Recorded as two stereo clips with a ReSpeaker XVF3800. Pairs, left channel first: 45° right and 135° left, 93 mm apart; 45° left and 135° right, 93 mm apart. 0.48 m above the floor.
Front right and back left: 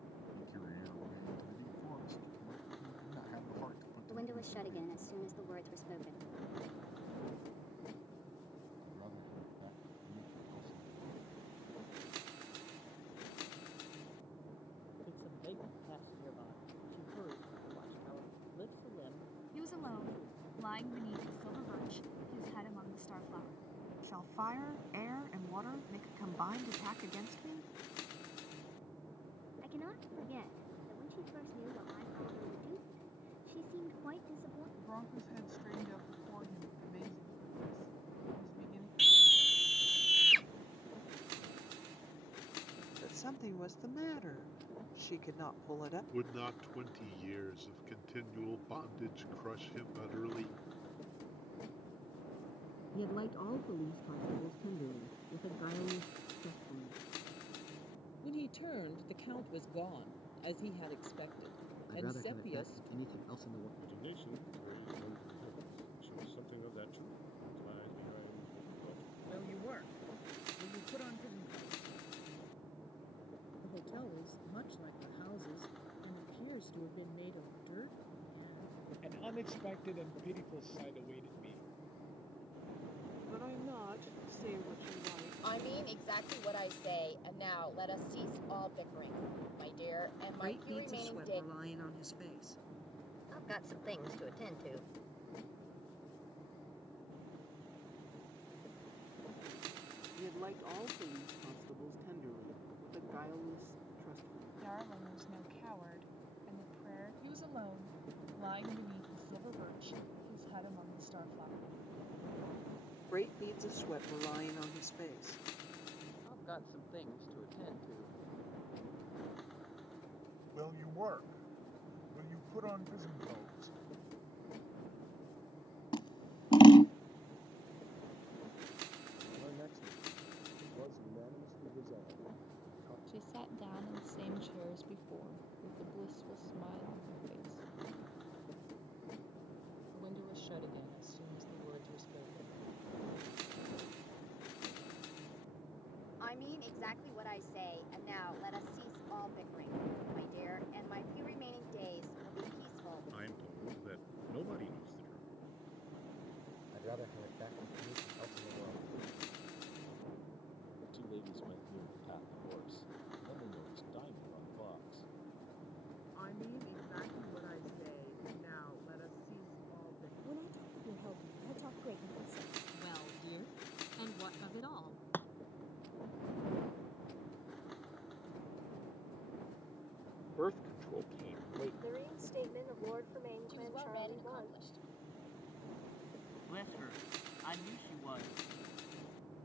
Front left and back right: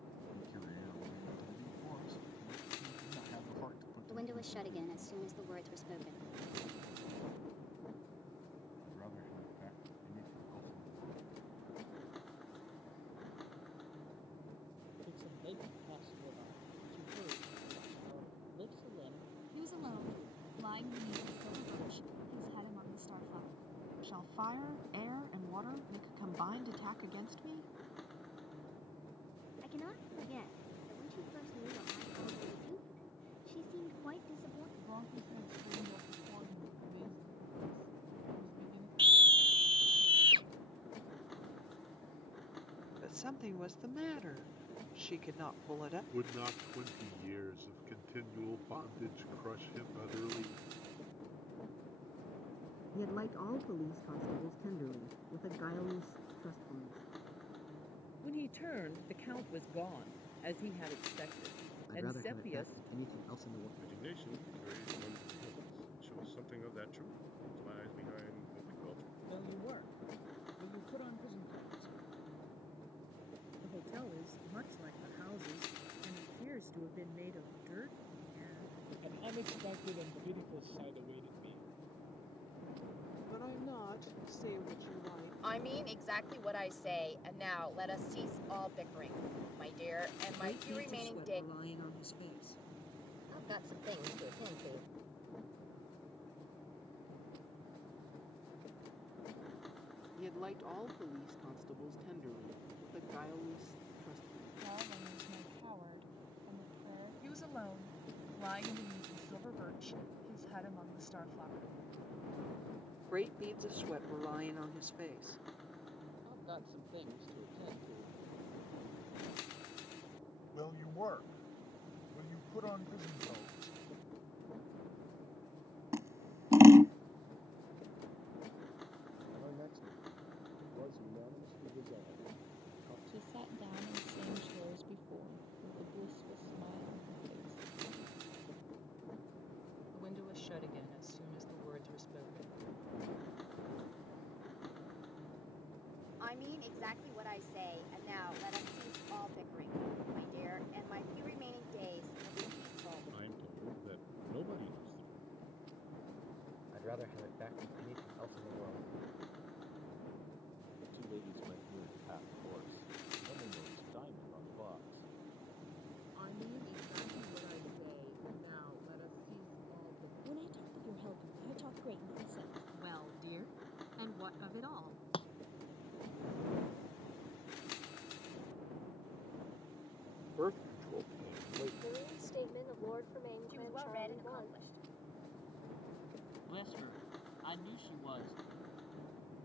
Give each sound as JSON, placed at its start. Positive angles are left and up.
{"t": 0.3, "sound": "a man speaking", "azimuth_deg": 5}
{"t": 4.1, "sound": "a woman speaking", "azimuth_deg": -50}
{"t": 8.8, "sound": "a man speaking", "azimuth_deg": 115}
{"t": 15.1, "sound": "a man speaking", "azimuth_deg": -115}
{"t": 19.5, "sound": "a woman speaking", "azimuth_deg": -125}
{"t": 24.0, "sound": "a woman speaking", "azimuth_deg": -165}
{"t": 29.6, "sound": "a woman speaking", "azimuth_deg": 105}
{"t": 34.8, "sound": "a woman speaking", "azimuth_deg": -130}
{"t": 39.0, "sound": "a scream", "azimuth_deg": -135}
{"t": 43.0, "sound": "a woman speaking", "azimuth_deg": -60}
{"t": 46.1, "sound": "a man speaking", "azimuth_deg": -140}
{"t": 52.9, "sound": "a man speaking", "azimuth_deg": -15}
{"t": 58.2, "sound": "a woman speaking", "azimuth_deg": -25}
{"t": 61.9, "sound": "a man speaking", "azimuth_deg": -5}
{"t": 63.8, "sound": "a man speaking", "azimuth_deg": -40}
{"t": 69.3, "sound": "a woman speaking", "azimuth_deg": 30}
{"t": 73.6, "sound": "a woman speaking", "azimuth_deg": -70}
{"t": 79.0, "sound": "a man speaking", "azimuth_deg": -130}
{"t": 83.3, "sound": "a woman speaking", "azimuth_deg": 80}
{"t": 85.4, "sound": "a woman speaking", "azimuth_deg": -45}
{"t": 90.4, "sound": "a woman speaking", "azimuth_deg": 50}
{"t": 93.3, "sound": "a woman speaking", "azimuth_deg": -130}
{"t": 100.2, "sound": "a man speaking", "azimuth_deg": 150}
{"t": 104.6, "sound": "a woman speaking", "azimuth_deg": -140}
{"t": 107.2, "sound": "a woman speaking", "azimuth_deg": 130}
{"t": 113.1, "sound": "a woman speaking", "azimuth_deg": -75}
{"t": 116.2, "sound": "a woman speaking", "azimuth_deg": -120}
{"t": 120.5, "sound": "a woman speaking", "azimuth_deg": 85}
{"t": 125.9, "sound": "scissors", "azimuth_deg": -75}
{"t": 129.3, "sound": "a man speaking", "azimuth_deg": -170}
{"t": 133.1, "sound": "a woman speaking", "azimuth_deg": -135}
{"t": 139.9, "sound": "a woman speaking", "azimuth_deg": 130}
{"t": 146.2, "sound": "a woman speaking", "azimuth_deg": -90}
{"t": 153.1, "sound": "a man speaking", "azimuth_deg": -135}
{"t": 156.7, "sound": "a man speaking", "azimuth_deg": 155}
{"t": 160.9, "sound": "a man speaking", "azimuth_deg": -65}
{"t": 166.2, "sound": "a woman speaking", "azimuth_deg": -110}
{"t": 170.2, "sound": "a woman speaking", "azimuth_deg": -160}
{"t": 172.7, "sound": "a woman speaking", "azimuth_deg": -85}
{"t": 175.1, "sound": "chopping", "azimuth_deg": 25}
{"t": 180.4, "sound": "a man speaking", "azimuth_deg": -120}
{"t": 181.8, "sound": "a woman speaking", "azimuth_deg": 80}
{"t": 183.5, "sound": "a woman speaking", "azimuth_deg": -25}
{"t": 186.5, "sound": "a man speaking", "azimuth_deg": 25}